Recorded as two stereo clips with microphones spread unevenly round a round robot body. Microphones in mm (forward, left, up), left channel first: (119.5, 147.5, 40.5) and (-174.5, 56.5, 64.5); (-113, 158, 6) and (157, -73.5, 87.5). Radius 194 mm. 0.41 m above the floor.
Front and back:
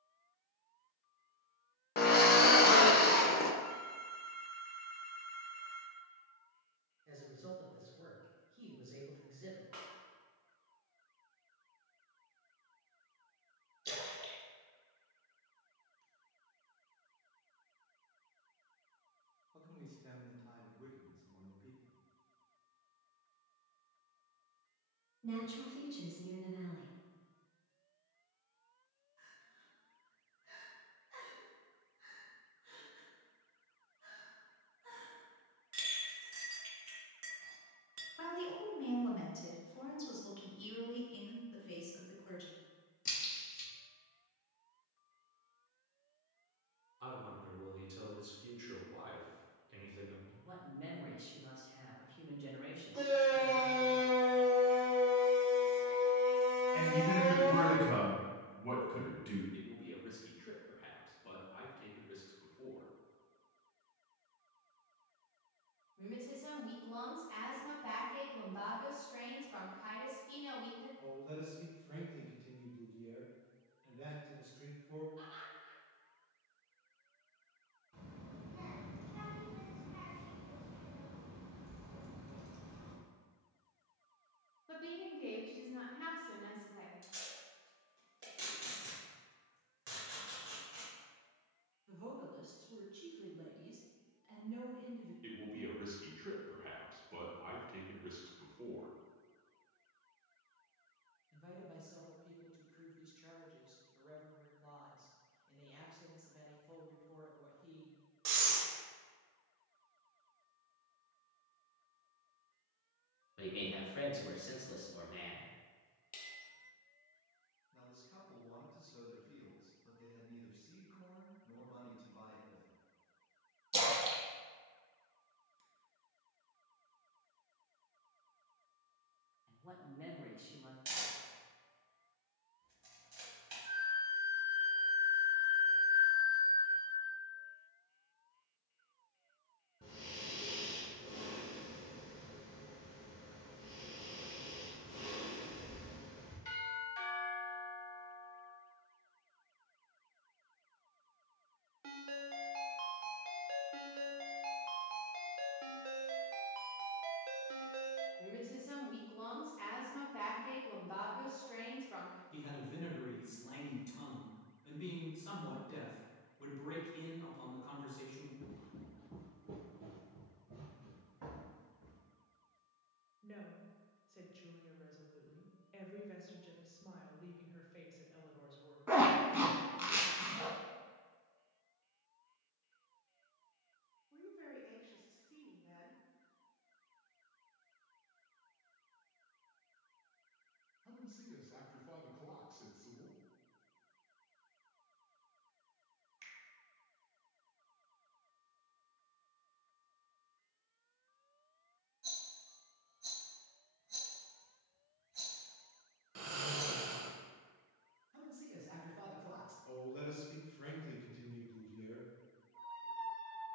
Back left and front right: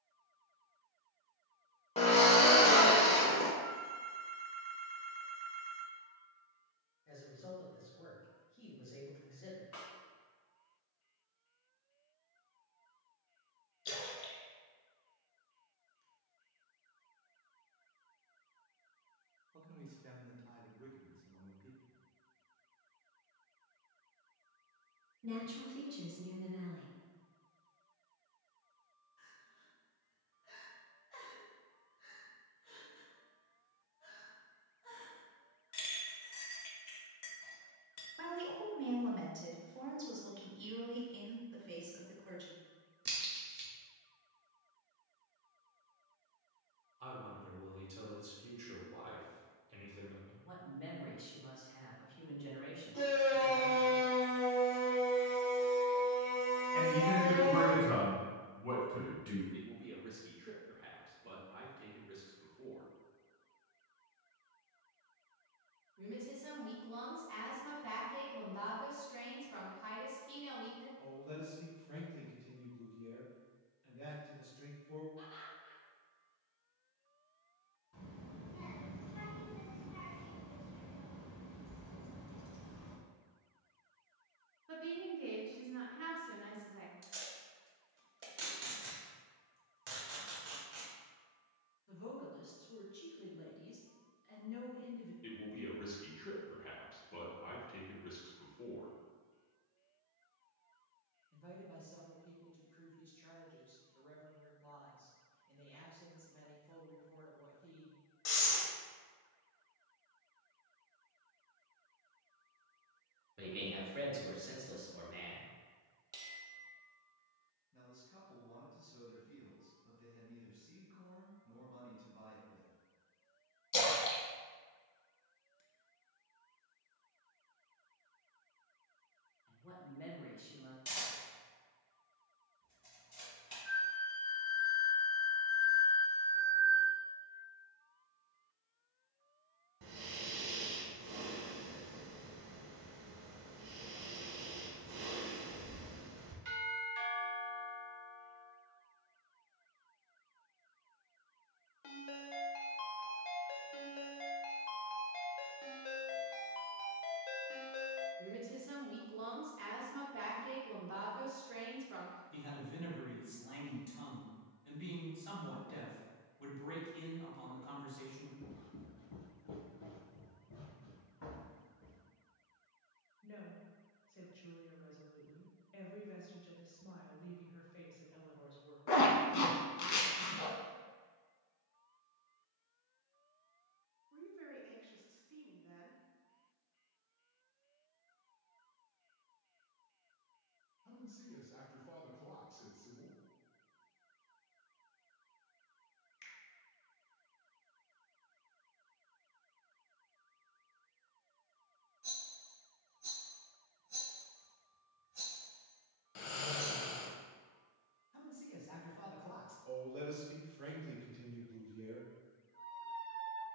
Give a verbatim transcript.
As a result of this work, he was able to exhibit. How can we stigmatize wickedness among the people? Natural features near the valley. While the old man lamented, Florence was looking eerily in the face of the clergyman. I wonder, will he tell his future wife anything of me? What memories she must have of human generation. And even if it were to come, what could it do? It will be a risky trip, perhaps, but I've taken risks before. Rheumatism, weak lungs, asthma, backache, lumbago, strains, bronchitis, female weakness. Oh, let us speak frankly, continued Bouvier, and that in a straightforward. Dad, what is the distraction But being engaged is not half so nice as I. The vocalists were chiefly ladies, and no individual. It will be a risky trip, perhaps, but I've taken risks before. Invited by several people to prove these charges, the Reverend replies, in the absence of any full report of what he. But he may have friends who are senseless or mad. Now this couple wanted to sow their fields, but they had neither seed corn nor money to buy it with. And what memories she must. Rheumatism, weak lungs, asthma, backache, lumbago, strains, bronchitis. He had a vinegary, slangy tongue, and being somewhat deaf, would break in upon the conversation. No, said Julia resolutely, every vestige of a smile leaving her face at Eleanor's words. Were you very anxious to see me, Ned? Come and see us after five o'clock, said Sybil. Come and see us after five o'clock. Oh, let us speak frankly, continued Bouvier,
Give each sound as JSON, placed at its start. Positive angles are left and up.
{"t": 2.0, "sound": "a drill", "azimuth_deg": 75, "distance_m": 0.6}
{"t": 3.6, "sound": "a phone ringing", "azimuth_deg": 25, "distance_m": 0.7}
{"t": 7.1, "sound": "a man speaking", "azimuth_deg": 155, "distance_m": 1.0}
{"t": 9.7, "sound": "a snare drum", "azimuth_deg": 170, "distance_m": 1.3}
{"t": 13.8, "sound": "a splash", "azimuth_deg": 140, "distance_m": 1.0}
{"t": 19.5, "sound": "a man speaking", "azimuth_deg": -100, "distance_m": 0.7}
{"t": 25.2, "sound": "a woman speaking", "azimuth_deg": -40, "distance_m": 1.2}
{"t": 29.2, "sound": "crying", "azimuth_deg": -155, "distance_m": 1.9}
{"t": 35.7, "sound": "a clink", "azimuth_deg": 150, "distance_m": 0.7}
{"t": 38.2, "sound": "a woman speaking", "azimuth_deg": 25, "distance_m": 1.1}
{"t": 43.0, "sound": "a crack", "azimuth_deg": 20, "distance_m": 1.0}
{"t": 47.0, "sound": "a man speaking", "azimuth_deg": -120, "distance_m": 1.0}
{"t": 50.3, "sound": "a man speaking", "azimuth_deg": 130, "distance_m": 1.1}
{"t": 52.9, "sound": "a shout", "azimuth_deg": -160, "distance_m": 1.6}
{"t": 56.7, "sound": "a man speaking", "azimuth_deg": 80, "distance_m": 2.0}
{"t": 59.5, "sound": "a man speaking", "azimuth_deg": 20, "distance_m": 0.8}
{"t": 66.0, "sound": "a woman speaking", "azimuth_deg": -80, "distance_m": 1.4}
{"t": 71.0, "sound": "a man speaking", "azimuth_deg": -165, "distance_m": 1.1}
{"t": 75.2, "sound": "laughter", "azimuth_deg": 170, "distance_m": 1.2}
{"t": 77.9, "sound": "a child speaking", "azimuth_deg": 170, "distance_m": 1.4}
{"t": 84.7, "sound": "a woman speaking", "azimuth_deg": -25, "distance_m": 0.9}
{"t": 87.0, "sound": "tape being pulled", "azimuth_deg": -105, "distance_m": 0.6}
{"t": 91.9, "sound": "a woman speaking", "azimuth_deg": 180, "distance_m": 1.3}
{"t": 95.2, "sound": "a man speaking", "azimuth_deg": 145, "distance_m": 0.9}
{"t": 101.3, "sound": "a woman speaking", "azimuth_deg": 100, "distance_m": 1.1}
{"t": 108.2, "sound": "breathing", "azimuth_deg": 170, "distance_m": 0.6}
{"t": 113.4, "sound": "a man speaking", "azimuth_deg": 30, "distance_m": 1.1}
{"t": 116.1, "sound": "a bell", "azimuth_deg": 50, "distance_m": 0.6}
{"t": 117.7, "sound": "a man speaking", "azimuth_deg": 85, "distance_m": 1.8}
{"t": 123.7, "sound": "a splash", "azimuth_deg": 125, "distance_m": 0.8}
{"t": 129.5, "sound": "a man speaking", "azimuth_deg": 115, "distance_m": 0.8}
{"t": 130.8, "sound": "a camera shutter", "azimuth_deg": -145, "distance_m": 1.2}
{"t": 133.7, "sound": "a flute", "azimuth_deg": -170, "distance_m": 1.3}
{"t": 139.8, "sound": "breathing", "azimuth_deg": -60, "distance_m": 0.5}
{"t": 146.4, "sound": "a doorbell", "azimuth_deg": -20, "distance_m": 1.8}
{"t": 151.8, "sound": "a ringtone", "azimuth_deg": 155, "distance_m": 0.6}
{"t": 158.2, "sound": "a woman speaking", "azimuth_deg": -45, "distance_m": 0.8}
{"t": 162.3, "sound": "a man speaking", "azimuth_deg": 80, "distance_m": 1.6}
{"t": 168.4, "sound": "footsteps", "azimuth_deg": 70, "distance_m": 0.6}
{"t": 173.2, "sound": "a woman speaking", "azimuth_deg": 105, "distance_m": 1.3}
{"t": 178.9, "sound": "a zipper", "azimuth_deg": 115, "distance_m": 0.7}
{"t": 184.1, "sound": "a woman speaking", "azimuth_deg": -40, "distance_m": 0.8}
{"t": 190.8, "sound": "a man speaking", "azimuth_deg": 105, "distance_m": 1.0}
{"t": 196.2, "sound": "a finger snap", "azimuth_deg": 85, "distance_m": 1.6}
{"t": 202.0, "sound": "a rattle", "azimuth_deg": -120, "distance_m": 1.1}
{"t": 206.2, "sound": "snoring", "azimuth_deg": 150, "distance_m": 0.6}
{"t": 208.1, "sound": "a man speaking", "azimuth_deg": 155, "distance_m": 1.3}
{"t": 209.7, "sound": "a man speaking", "azimuth_deg": 15, "distance_m": 1.0}
{"t": 212.5, "sound": "a squeak", "azimuth_deg": -155, "distance_m": 1.1}